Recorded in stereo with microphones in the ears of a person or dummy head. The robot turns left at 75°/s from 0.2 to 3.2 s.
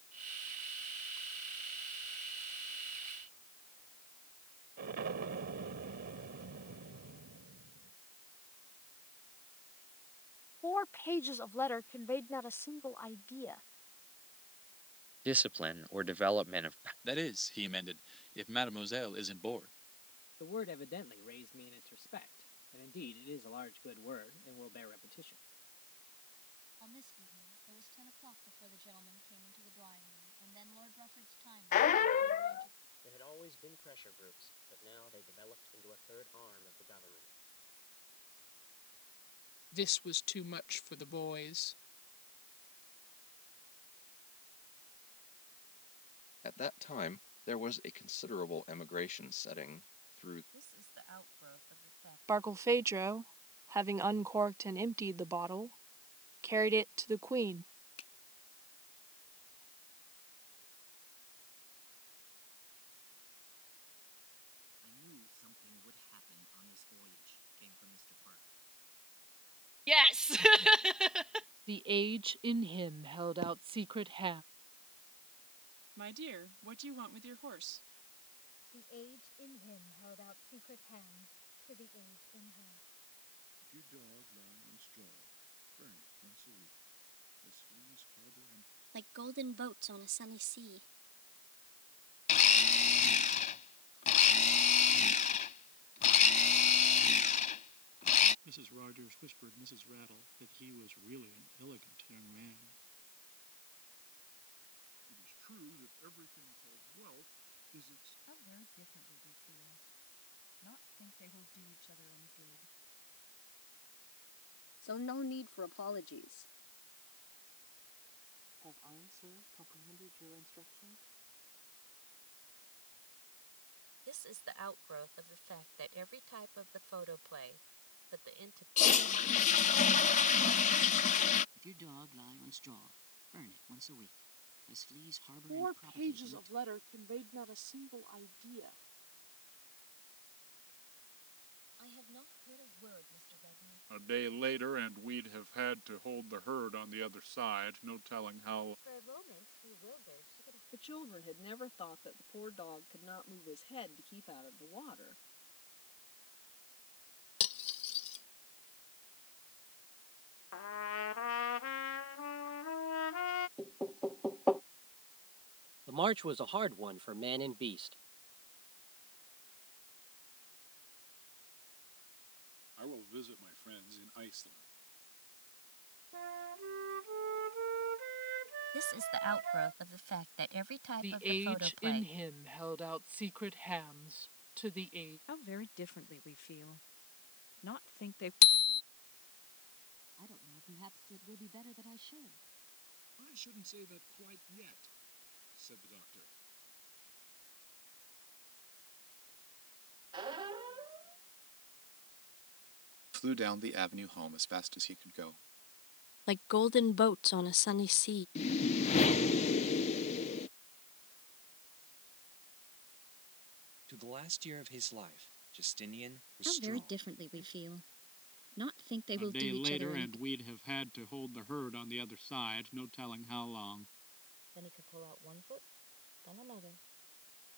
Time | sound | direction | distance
4.8 | an explosion | 55° right (ahead or behind) | ?
10.6 | a woman speaking | 10° left (ahead or behind) | ?
15.2 | a man speaking | 10° right (ahead or behind) | ?
17.0 | a man speaking | centre (ahead or behind) | ?
20.4 | a man speaking | 50° left (ahead or behind) | ?
26.8 | a woman speaking | 25° right (ahead or behind) | ?
31.7 | a squeak | 40° left (ahead or behind) | ?
33.0 | a man speaking | 25° left (ahead or behind) | ?
39.7 | a woman speaking | 60° left (ahead or behind) | ?
46.4 | a man speaking | 45° left (ahead or behind) | ?
50.5 | a woman speaking | 70° right (ahead or behind) | ?
52.3 | a woman speaking | 15° right (ahead or behind) | ?
58.0 | a finger snap | 30° left (ahead or behind) | ?
64.8 | a man speaking | 75° right (ahead or behind) | ?
69.9 | laughter | 5° right (ahead or behind) | ?
71.7 | a woman speaking | 25° right (ahead or behind) | ?
73.4 | a thud | 70° right (ahead or behind) | ?
76.0 | a woman speaking | 65° right (ahead or behind) | ?
78.7 | a woman speaking | 45° left (ahead or behind) | ?
83.6 | a man speaking | 45° right (ahead or behind) | ?
88.9 | a woman speaking | 65° right (ahead or behind) | ?
92.3 | a blender | 40° left (ahead or behind) | ?
98.5 | a man speaking | 55° right (ahead or behind) | ?
105.1 | a man speaking | 55° right (ahead or behind) | ?
108.3 | a woman speaking | 55° left (ahead or behind) | ?
114.8 | a woman speaking | 75° left (ahead or behind) | ?
118.6 | a woman speaking | 15° right (ahead or behind) | ?
124.1 | a woman speaking | 85° right | ?
128.8 | a toilet flushing | 45° left (ahead or behind) | ?
131.6 | a man speaking | 20° right (ahead or behind) | ?
135.5 | a woman speaking | 70° right (ahead or behind) | ?
141.8 | a woman speaking | 70° right (ahead or behind) | ?
143.9 | a man speaking | 60° right (ahead or behind) | ?
148.8 | a woman speaking | 75° left (ahead or behind) | ?
150.7 | a woman speaking | 30° left (ahead or behind) | ?
157.4 | cutlery clinking | 35° left (ahead or behind) | ?
160.5 | a trumpet | 75° left (ahead or behind) | ?
163.6 | knocking | 5° left (ahead or behind) | ?
165.9 | a man speaking | 25° right (ahead or behind) | ?
172.8 | a man speaking | 80° right | ?
176.1 | a flute | 60° right (ahead or behind) | ?
178.7 | a woman speaking | 85° right | ?
181.0 | a woman speaking | 10° right (ahead or behind) | ?
185.3 | a woman speaking | 60° left (ahead or behind) | ?
188.4 | a bicycle bell | 60° left (ahead or behind) | ?
190.2 | a woman speaking | 25° right (ahead or behind) | ?
193.2 | a man speaking | 45° right (ahead or behind) | ?
200.1 | a squeak | 25° right (ahead or behind) | ?
203.1 | a man speaking | 70° right (ahead or behind) | ?
206.3 | a woman speaking | 60° left (ahead or behind) | ?
208.3 | a whoosh | 35° left (ahead or behind) | ?
213.9 | a man speaking | 35° right (ahead or behind) | ?
216.4 | a woman speaking | 25° right (ahead or behind) | ?
219.2 | a man speaking | 5° left (ahead or behind) | ?
224.6 | a woman speaking | 35° right (ahead or behind) | ?